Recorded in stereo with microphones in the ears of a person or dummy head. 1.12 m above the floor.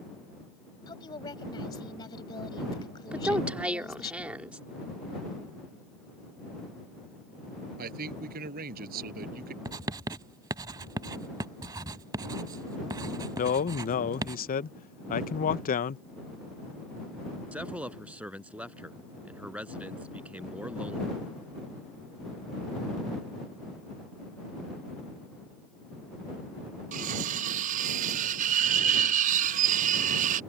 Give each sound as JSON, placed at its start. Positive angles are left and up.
{"t": 0.9, "sound": "a woman speaking", "side_deg": 25}
{"t": 3.1, "sound": "a woman speaking", "side_deg": -5}
{"t": 7.8, "sound": "a man speaking", "side_deg": -50}
{"t": 9.7, "sound": "writing", "side_deg": -20}
{"t": 13.4, "sound": "a man speaking", "side_deg": 40}
{"t": 17.5, "sound": "a man speaking", "side_deg": -5}
{"t": 26.9, "sound": "cutlery clinking", "side_deg": -40}